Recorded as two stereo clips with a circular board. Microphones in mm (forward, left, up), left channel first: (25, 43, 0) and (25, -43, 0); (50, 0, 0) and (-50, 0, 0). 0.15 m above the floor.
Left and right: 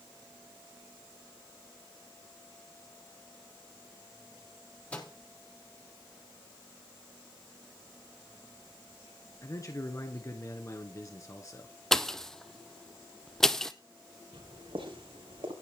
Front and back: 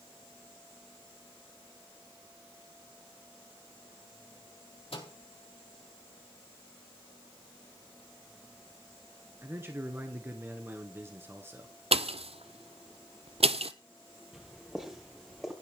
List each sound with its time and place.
4.9 s a microwave: 15° left, 3.5 m
9.4 s a man speaking: 120° left, 2.5 m
11.9 s a pop: 175° left, 1.0 m
14.3 s footsteps: 95° right, 6.5 m; by 15.5 s 90° right, 7 m